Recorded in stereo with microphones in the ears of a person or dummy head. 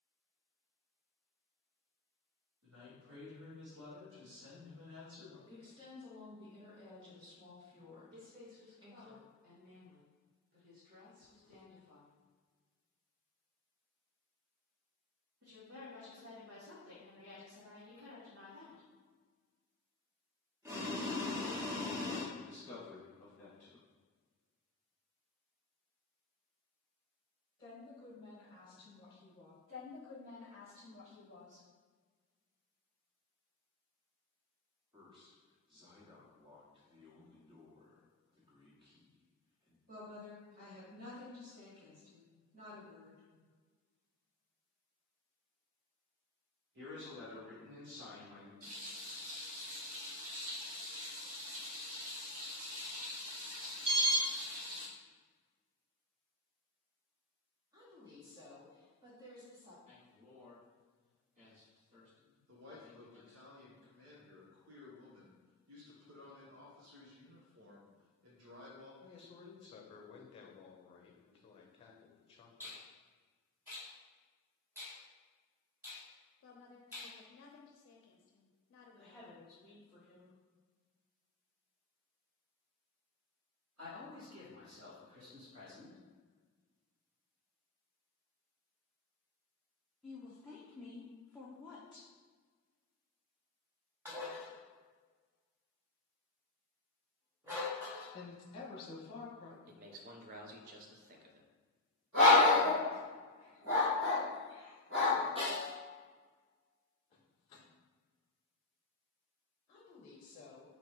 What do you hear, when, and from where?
2.6 s a man speaking: 65° right (ahead or behind), 1.6 m
5.5 s a woman speaking: 30° right (ahead or behind), 1.9 m
8.1 s a woman speaking: 40° right (ahead or behind), 1.5 m
11.2 s chewing: 70° left (ahead or behind), 0.5 m
15.4 s a woman speaking: 65° right (ahead or behind), 0.9 m
20.6 s boiling: 10° right (ahead or behind), 0.7 m
22.3 s a man speaking: 15° left (ahead or behind), 1.5 m
27.6 s a woman speaking: 25° left (ahead or behind), 1.4 m
29.7 s a woman speaking: 45° right (ahead or behind), 2.0 m
34.9 s a man speaking: 20° right (ahead or behind), 1.1 m
39.9 s a woman speaking: 45° right (ahead or behind), 1.6 m
46.8 s a man speaking: 55° right (ahead or behind), 1.0 m
48.6 s a running tap: 45° right (ahead or behind), 1.1 m
53.9 s an alarm: 35° right (ahead or behind), 1.2 m
57.7 s a woman speaking: 15° right (ahead or behind), 0.7 m
59.9 s a man speaking: 40° right (ahead or behind), 1.6 m
62.5 s a man speaking: 65° right (ahead or behind), 0.8 m
69.0 s a man speaking: 35° left (ahead or behind), 0.7 m
72.6 s a finger snap: 5° right (ahead or behind), 0.9 m
76.4 s a woman speaking: 65° left (ahead or behind), 0.6 m
78.9 s a woman speaking: 5° left (ahead or behind), 1.4 m
83.8 s a man speaking: 90° right, 1.9 m
90.0 s a woman speaking: 5° left (ahead or behind), 0.6 m
94.0 s dishes clattering: 5° right (ahead or behind), 0.6 m
98.1 s a woman speaking: 30° left (ahead or behind), 1.4 m
99.7 s a man speaking: 55° right (ahead or behind), 0.7 m
102.1 s a dog barking: 50° right (ahead or behind), 1.5 m
105.4 s a snare drum: 25° right (ahead or behind), 1.0 m
107.1 s a drawer: 25° left (ahead or behind), 0.7 m
109.7 s a woman speaking: 35° left (ahead or behind), 1.0 m